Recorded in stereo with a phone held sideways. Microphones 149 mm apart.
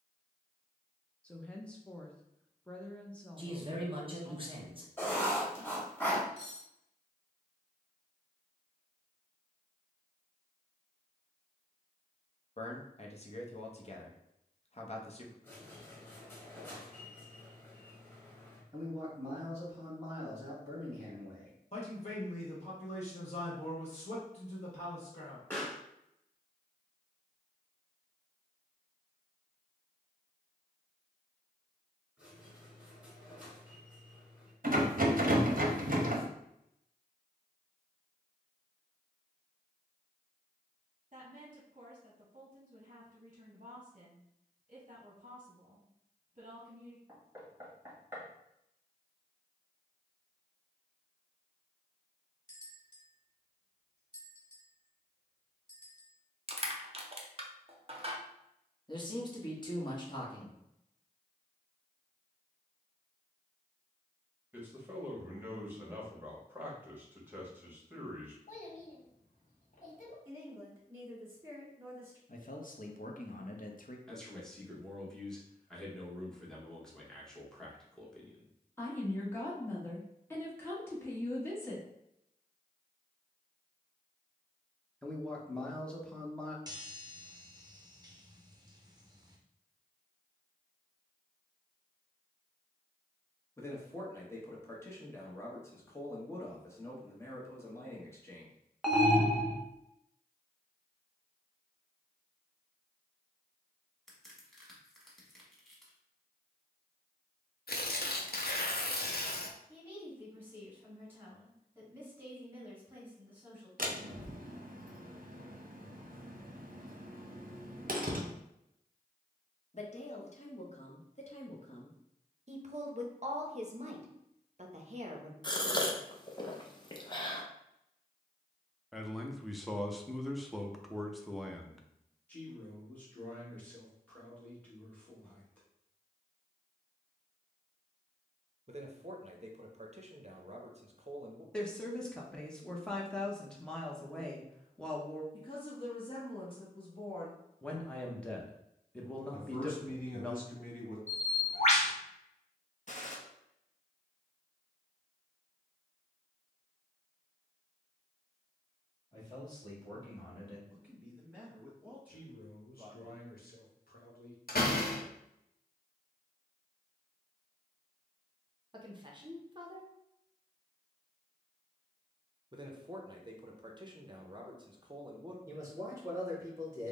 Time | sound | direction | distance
1.2 | a woman speaking | 5° left (ahead or behind) | 0.5 m
3.4 | a man speaking | 35° right (ahead or behind) | 0.9 m
5.0 | writing | 15° left (ahead or behind) | 1.5 m
6.4 | cutlery clinking | 40° left (ahead or behind) | 1.1 m
12.6 | a man speaking | 40° left (ahead or behind) | 0.6 m
15.4 | a squeak | 15° left (ahead or behind) | 0.9 m
18.7 | a man speaking | 20° right (ahead or behind) | 1.3 m
21.7 | a man speaking | 45° left (ahead or behind) | 1.2 m
25.5 | a pop | 15° left (ahead or behind) | 1.6 m
32.2 | a squeak | 5° right (ahead or behind) | 1.3 m
34.6 | a rattle | 60° right (ahead or behind) | 0.6 m
41.1 | a woman speaking | 45° right (ahead or behind) | 0.8 m
47.1 | knocking | 15° right (ahead or behind) | 1.3 m
52.5 | a bell | 25° left (ahead or behind) | 1.9 m
56.5 | crushing | 40° right (ahead or behind) | 0.6 m
58.9 | a man speaking | 30° left (ahead or behind) | 1.0 m
64.5 | a man speaking | 15° right (ahead or behind) | 1.2 m
68.5 | a child speaking | 55° left (ahead or behind) | 1.2 m
70.2 | a woman speaking | 20° right (ahead or behind) | 1.7 m
72.3 | a man speaking | 60° left (ahead or behind) | 0.6 m
74.1 | a man speaking | 5° left (ahead or behind) | 1.0 m
78.8 | a woman speaking | 15° left (ahead or behind) | 1.2 m
85.0 | a man speaking | 5° left (ahead or behind) | 0.7 m
86.7 | a chime | 25° right (ahead or behind) | 0.6 m
93.6 | a man speaking | 15° left (ahead or behind) | 1.0 m
98.8 | an alarm | centre (ahead or behind) | 0.8 m
104.1 | a crack | 5° left (ahead or behind) | 1.1 m
107.7 | tearing paper | 80° left | 0.6 m
109.7 | a woman speaking | 15° right (ahead or behind) | 1.8 m
113.8 | a door slam | 60° right (ahead or behind) | 0.7 m
119.7 | a woman speaking | 45° left (ahead or behind) | 0.8 m
122.5 | a woman speaking | 50° right (ahead or behind) | 0.6 m
125.4 | a gasp | 30° left (ahead or behind) | 0.5 m
128.9 | a man speaking | centre (ahead or behind) | 0.5 m
132.3 | a man speaking | 10° left (ahead or behind) | 1.4 m
138.7 | a man speaking | 45° right (ahead or behind) | 0.6 m
141.5 | a woman speaking | 5° left (ahead or behind) | 0.7 m
145.3 | a woman speaking | 35° left (ahead or behind) | 0.8 m
147.6 | a man speaking | 5° left (ahead or behind) | 0.6 m
149.3 | a man speaking | 60° left (ahead or behind) | 1.1 m
151.1 | a bird | 45° left (ahead or behind) | 0.8 m
152.9 | a gunshot | 50° left (ahead or behind) | 0.6 m
159.1 | a man speaking | 25° left (ahead or behind) | 1.6 m
160.7 | a man speaking | 10° right (ahead or behind) | 1.9 m
162.1 | a man speaking | 70° left (ahead or behind) | 0.8 m
164.5 | a door slam | 75° left (ahead or behind) | 0.9 m
168.7 | a woman speaking | 30° right (ahead or behind) | 0.7 m
172.5 | a man speaking | 30° right (ahead or behind) | 0.6 m
175.5 | a man speaking | 20° right (ahead or behind) | 0.9 m